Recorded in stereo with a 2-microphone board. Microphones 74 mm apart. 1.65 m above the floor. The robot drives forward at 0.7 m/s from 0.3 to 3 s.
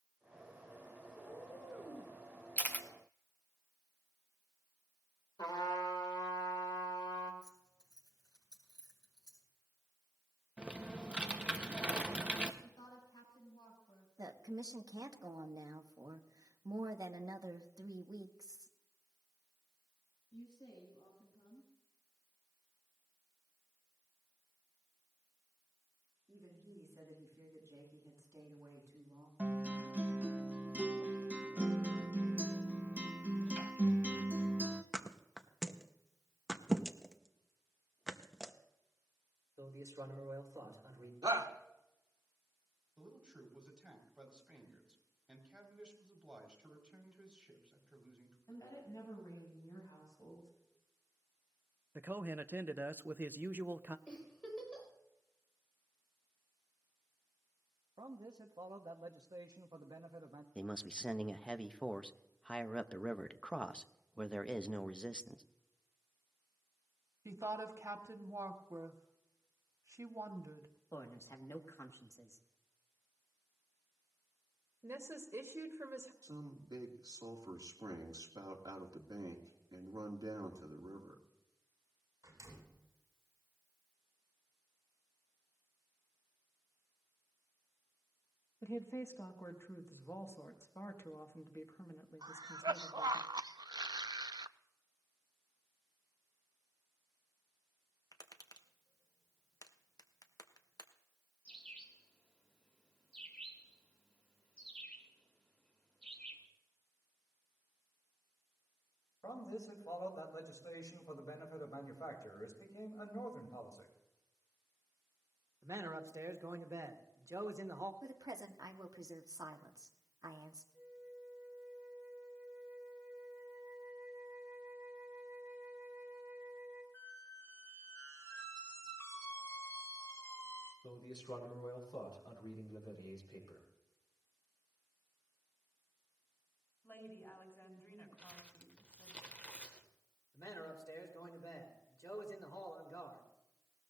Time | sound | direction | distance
1.1 | a cat meowing | 25° right (ahead or behind) | 8 m
2.6 | a camera shutter | 25° left (ahead or behind) | 1.1 m
5.4 | a trumpet | 75° left (ahead or behind) | 2.5 m
7.4 | keys jangling | 65° left (ahead or behind) | 6 m
10.6 | typing on a keyboard | 15° right (ahead or behind) | 1.2 m
12.6 | a woman speaking | 70° left (ahead or behind) | 7 m
14.2 | a woman speaking | 50° right (ahead or behind) | 1.5 m
20.3 | a woman speaking | 85° left | 7 m
26.3 | a woman speaking | 35° right (ahead or behind) | 9.5 m
29.4 | a guitar | 20° right (ahead or behind) | 1.2 m
34.9 | a thud | 5° right (ahead or behind) | 0.9 m
39.6 | a man speaking | 45° right (ahead or behind) | 4 m
41.2 | a shout | 60° right (ahead or behind) | 3 m
43.0 | a man speaking | 10° right (ahead or behind) | 5 m
48.5 | a woman speaking | 50° left (ahead or behind) | 7.5 m
52.0 | a man speaking | 25° right (ahead or behind) | 0.6 m
54.1 | a giggle | 15° left (ahead or behind) | 5.5 m
58.0 | a man speaking | 80° right | 0.9 m
60.5 | a man speaking | 15° left (ahead or behind) | 0.7 m
67.2 | a woman speaking | 45° right (ahead or behind) | 1.6 m
70.9 | a woman speaking | 45° left (ahead or behind) | 1.8 m
74.8 | a woman speaking | 40° right (ahead or behind) | 1.5 m
76.2 | a man speaking | 60° right (ahead or behind) | 2.5 m
82.2 | a door slam | 45° right (ahead or behind) | 8 m
88.6 | a woman speaking | 40° left (ahead or behind) | 1.7 m
92.2 | a cough | 70° right (ahead or behind) | 0.6 m
98.1 | tapping | 60° left (ahead or behind) | 1.2 m
101.5 | a bird | 15° left (ahead or behind) | 3.5 m
109.2 | a man speaking | 60° left (ahead or behind) | 3.5 m
115.6 | a man speaking | 45° right (ahead or behind) | 1.4 m
118.0 | a woman speaking | 55° right (ahead or behind) | 1.4 m
120.7 | a flute | 25° right (ahead or behind) | 4.5 m
126.9 | a squeak | 35° left (ahead or behind) | 2.5 m
130.8 | a man speaking | 80° left | 6 m
136.8 | a woman speaking | 35° left (ahead or behind) | 6 m
138.2 | crumpling | 20° left (ahead or behind) | 1.4 m
140.3 | a man speaking | 50° left (ahead or behind) | 4 m